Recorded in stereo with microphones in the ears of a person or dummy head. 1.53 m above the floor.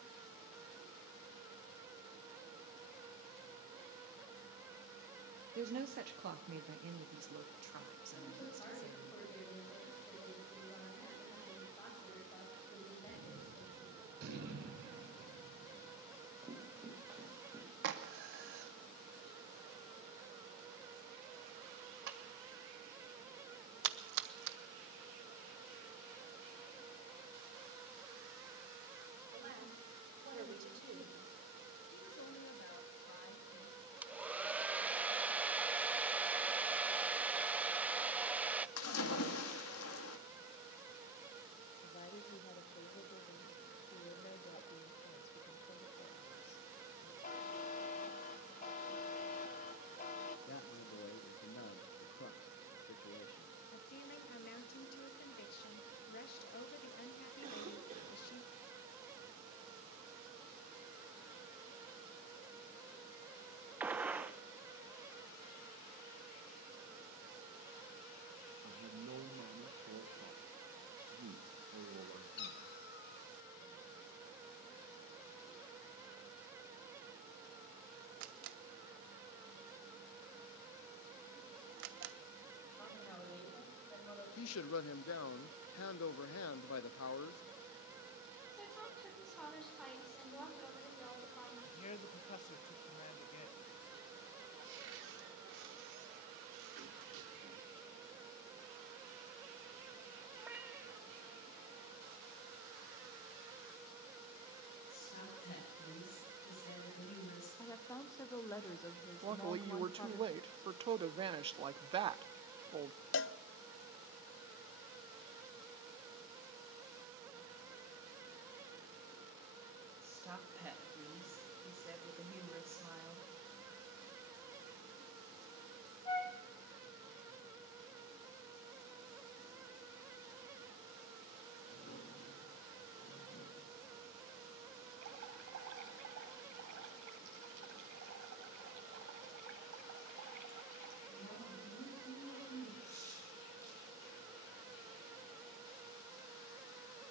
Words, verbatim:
There's no such cloth made by any of these local tribes. I mean, it's to say. What are we to do? He was only about five feet. Provided he had a favorable wind, he would no doubt be in France within twenty-four hours. That, my boy, is the nub, the crux of the situation. A feeling amounting to a conviction rushed over the unhappy lady as she I have no money for talk. You are all I have. He should run him down, hand over hand, by the powers. So Tom took his father's place and walked over to the old farmer. Here the professor took command again. Stop that, please, he said with a humorous. I have found several letters of his. Luckily, you were too late, for Toto vanished like that. Old. Stop that, please, he said with a humorous smile.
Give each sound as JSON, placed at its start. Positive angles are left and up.
{"t": 5.5, "sound": "a woman speaking", "side_deg": -35, "distance_m": 1.1}
{"t": 8.1, "sound": "a woman speaking", "side_deg": 15, "distance_m": 8.0}
{"t": 13.0, "sound": "a gunshot", "side_deg": -60, "distance_m": 7.5}
{"t": 16.1, "sound": "running footsteps", "side_deg": -25, "distance_m": 9.5}
{"t": 17.8, "sound": "a crack", "side_deg": -65, "distance_m": 1.9}
{"t": 23.8, "sound": "a splash", "side_deg": -75, "distance_m": 0.8}
{"t": 29.3, "sound": "a woman speaking", "side_deg": -65, "distance_m": 6.5}
{"t": 31.9, "sound": "a woman speaking", "side_deg": 70, "distance_m": 2.5}
{"t": 34.0, "sound": "a hair dryer", "side_deg": -5, "distance_m": 0.5}
{"t": 38.8, "sound": "a splash", "side_deg": 80, "distance_m": 2.5}
{"t": 41.8, "sound": "a woman speaking", "side_deg": 45, "distance_m": 2.0}
{"t": 47.2, "sound": "a buzzer", "side_deg": 45, "distance_m": 1.2}
{"t": 50.5, "sound": "a man speaking", "side_deg": 60, "distance_m": 1.1}
{"t": 53.7, "sound": "a woman speaking", "side_deg": 60, "distance_m": 2.0}
{"t": 57.4, "sound": "a cough", "side_deg": -45, "distance_m": 5.5}
{"t": 63.8, "sound": "a gunshot", "side_deg": -10, "distance_m": 1.2}
{"t": 68.6, "sound": "a man speaking", "side_deg": -75, "distance_m": 1.5}
{"t": 72.4, "sound": "a cat meowing", "side_deg": 60, "distance_m": 2.5}
{"t": 78.2, "sound": "a camera shutter", "side_deg": -65, "distance_m": 0.9}
{"t": 82.8, "sound": "a woman speaking", "side_deg": 10, "distance_m": 8.0}
{"t": 84.4, "sound": "a man speaking", "side_deg": 80, "distance_m": 0.6}
{"t": 88.5, "sound": "a woman speaking", "side_deg": 0, "distance_m": 6.5}
{"t": 91.6, "sound": "a man speaking", "side_deg": 35, "distance_m": 1.0}
{"t": 94.6, "sound": "a cupboard door", "side_deg": -70, "distance_m": 2.5}
{"t": 100.4, "sound": "a cat meowing", "side_deg": -5, "distance_m": 1.6}
{"t": 104.9, "sound": "a woman speaking", "side_deg": 45, "distance_m": 9.0}
{"t": 107.6, "sound": "a woman speaking", "side_deg": 15, "distance_m": 0.8}
{"t": 109.2, "sound": "a woman speaking", "side_deg": -35, "distance_m": 0.7}
{"t": 113.1, "sound": "a cowbell", "side_deg": 65, "distance_m": 0.6}
{"t": 120.0, "sound": "a woman speaking", "side_deg": -15, "distance_m": 3.0}
{"t": 126.0, "sound": "a flute", "side_deg": 20, "distance_m": 3.0}
{"t": 131.7, "sound": "a drawer", "side_deg": 45, "distance_m": 9.0}
{"t": 135.0, "sound": "dripping", "side_deg": -75, "distance_m": 9.5}
{"t": 141.1, "sound": "a woman speaking", "side_deg": 35, "distance_m": 9.5}
{"t": 142.8, "sound": "a dropped coin", "side_deg": 10, "distance_m": 4.5}